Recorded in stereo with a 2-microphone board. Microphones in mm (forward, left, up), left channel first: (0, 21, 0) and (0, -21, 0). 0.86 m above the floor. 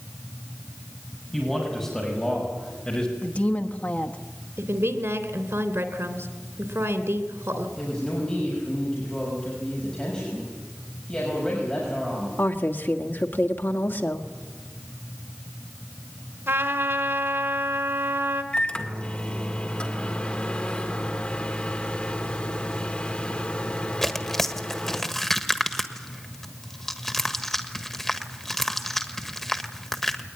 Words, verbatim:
He wanted to study law. It is the demon plant. He's been beaten egg and find breadcrumbs and fry in deep hot. There was no need for me to draw Doctor Lee's attention. He had already left our arm. Arthur's feelings were played upon also.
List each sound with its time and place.
1.3 s a man speaking: 5° left (ahead or behind), 6.5 m; by 3.1 s 25° left (ahead or behind), 5 m
3.2 s a woman speaking: 35° left (ahead or behind), 1.4 m
4.6 s a woman speaking: 80° right, 3 m
7.8 s a woman speaking: 20° left (ahead or behind), 6.5 m
12.4 s a woman speaking: 55° left (ahead or behind), 1.6 m
16.5 s a trumpet: 70° right (ahead or behind), 1.7 m
18.5 s a microwave: 25° left (ahead or behind), 2 m
24.0 s tearing paper: 5° left (ahead or behind), 1.5 m